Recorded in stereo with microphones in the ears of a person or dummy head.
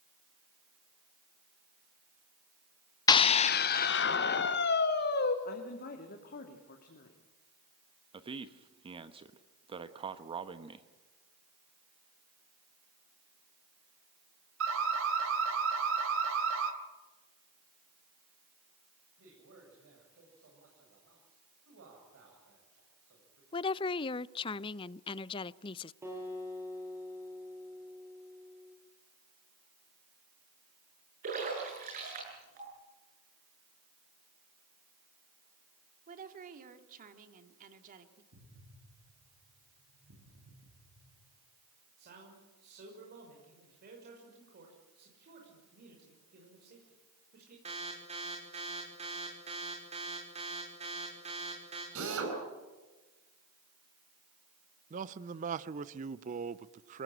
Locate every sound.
3.1 s a scream: 15° left (ahead or behind), 0.7 m; by 5.3 s 50° left (ahead or behind), 2.5 m
5.5 s a woman speaking: 45° left (ahead or behind), 2 m
8.1 s a man speaking: 25° right (ahead or behind), 1.0 m
14.6 s an alarm: 75° right (ahead or behind), 3.5 m
19.2 s a man speaking: 65° right (ahead or behind), 6.5 m
23.5 s a woman speaking: 25° left (ahead or behind), 0.6 m
26.0 s a guitar: 10° right (ahead or behind), 5.5 m
31.2 s a splash: 45° right (ahead or behind), 8 m
36.1 s a woman speaking: 40° right (ahead or behind), 2.5 m
38.3 s an explosion: 65° right (ahead or behind), 7.5 m
42.0 s a man speaking: 45° right (ahead or behind), 6 m
47.6 s an alarm: 30° right (ahead or behind), 5.5 m
52.0 s a drill: 70° right (ahead or behind), 10 m
54.9 s a man speaking: 30° right (ahead or behind), 0.6 m